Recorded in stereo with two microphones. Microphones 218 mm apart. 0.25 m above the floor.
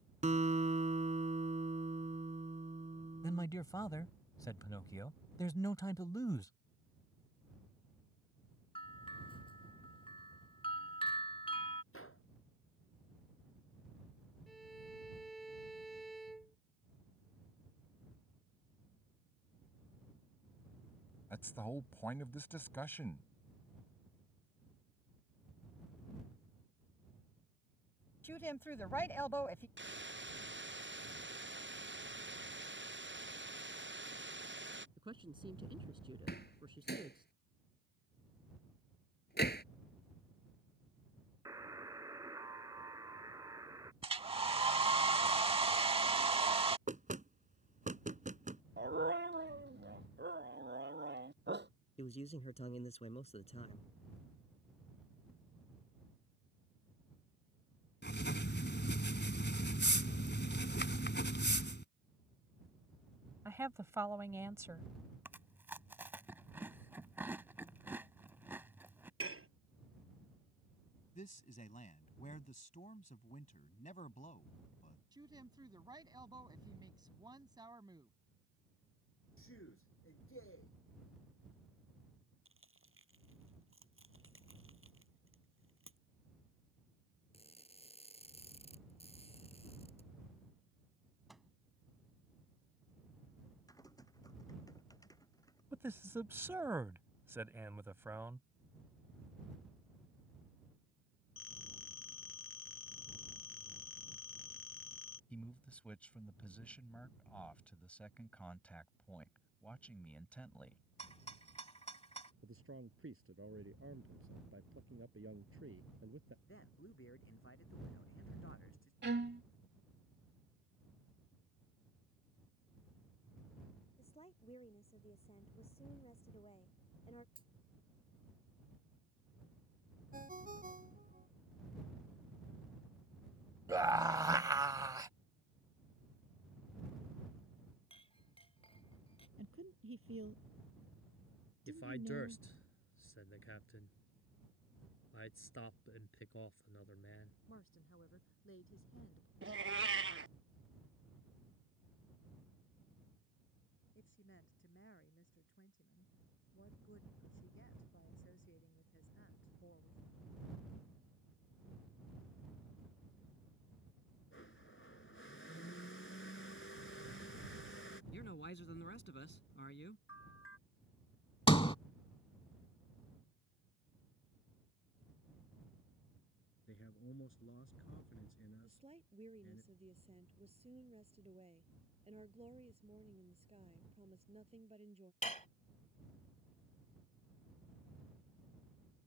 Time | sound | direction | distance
0.2 | a guitar | 30° right (ahead or behind) | ?
3.2 | a man speaking | 15° left (ahead or behind) | ?
8.8 | a bell | 25° left (ahead or behind) | ?
11.9 | a gunshot | 75° left (ahead or behind) | ?
14.5 | a violin | centre (ahead or behind) | ?
21.3 | a man speaking | 10° left (ahead or behind) | ?
28.2 | a woman speaking | 10° left (ahead or behind) | ?
29.8 | a hiss | 60° right (ahead or behind) | ?
35.0 | a woman speaking | 20° right (ahead or behind) | ?
36.3 | a door slam | 50° left (ahead or behind) | ?
41.5 | a buzzer | 15° right (ahead or behind) | ?
44.0 | a hair dryer | 25° right (ahead or behind) | ?
46.9 | knocking | 35° right (ahead or behind) | ?
48.8 | a dog barking | 55° right (ahead or behind) | ?
52.0 | a man speaking | 30° left (ahead or behind) | ?
58.0 | writing | 55° left (ahead or behind) | ?
63.5 | a woman speaking | 10° right (ahead or behind) | ?
65.2 | chewing | 10° right (ahead or behind) | ?
69.2 | dishes clattering | 80° right | ?
71.2 | a man speaking | 35° left (ahead or behind) | ?
75.1 | a woman speaking | 20° right (ahead or behind) | ?
79.4 | a man speaking | 75° left (ahead or behind) | ?
82.5 | crushing | 70° right (ahead or behind) | ?
87.3 | crushing | 25° left (ahead or behind) | ?
91.3 | a microwave | centre (ahead or behind) | ?
93.7 | typing on a keyboard | 15° left (ahead or behind) | ?
95.7 | a man speaking | 10° right (ahead or behind) | ?
101.4 | a phone ringing | 75° left (ahead or behind) | ?
105.3 | a man speaking | 5° left (ahead or behind) | ?
111.0 | a rattle | 30° left (ahead or behind) | ?
112.4 | a man speaking | 75° right (ahead or behind) | ?
116.5 | a man speaking | 70° left (ahead or behind) | ?
119.0 | a violin | 50° right (ahead or behind) | ?
124.0 | a woman speaking | 25° left (ahead or behind) | ?
127.3 | a dropped coin | 25° right (ahead or behind) | ?
130.1 | a ringtone | 40° right (ahead or behind) | ?
133.7 | a scream | 15° right (ahead or behind) | ?
137.9 | a clink | 25° left (ahead or behind) | ?
139.4 | a woman speaking | 75° right (ahead or behind) | ?
141.7 | a man speaking | 75° left (ahead or behind) | ?
147.5 | a woman speaking | 70° left (ahead or behind) | ?
149.4 | a cat meowing | 70° right (ahead or behind) | ?
153.9 | a woman speaking | 60° left (ahead or behind) | ?
164.3 | a blender | 70° left (ahead or behind) | ?
168.1 | a man speaking | 55° left (ahead or behind) | ?
170.1 | a bell | 75° left (ahead or behind) | ?
171.5 | a sliding door | 25° left (ahead or behind) | ?
176.7 | a man speaking | 70° left (ahead or behind) | ?
178.6 | a woman speaking | 30° right (ahead or behind) | ?
185.2 | dishes clattering | 35° left (ahead or behind) | ?